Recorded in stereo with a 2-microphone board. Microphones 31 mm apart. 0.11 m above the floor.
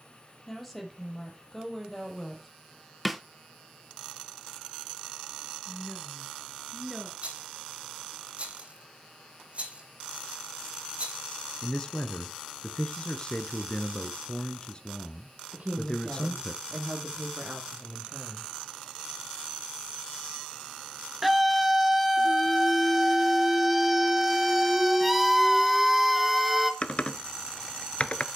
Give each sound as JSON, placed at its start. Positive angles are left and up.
{"t": 0.5, "sound": "a woman speaking", "side_deg": 5, "distance_m": 4.0}
{"t": 3.0, "sound": "a snare drum", "side_deg": 0, "distance_m": 1.0}
{"t": 5.7, "sound": "a woman speaking", "side_deg": -10, "distance_m": 1.9}
{"t": 7.2, "sound": "a rattle", "side_deg": -45, "distance_m": 1.7}
{"t": 11.6, "sound": "a man speaking", "side_deg": 25, "distance_m": 1.3}
{"t": 15.5, "sound": "a woman speaking", "side_deg": -55, "distance_m": 4.0}
{"t": 21.2, "sound": "a scream", "side_deg": -10, "distance_m": 1.1}
{"t": 26.8, "sound": "typing on a keyboard", "side_deg": 35, "distance_m": 0.7}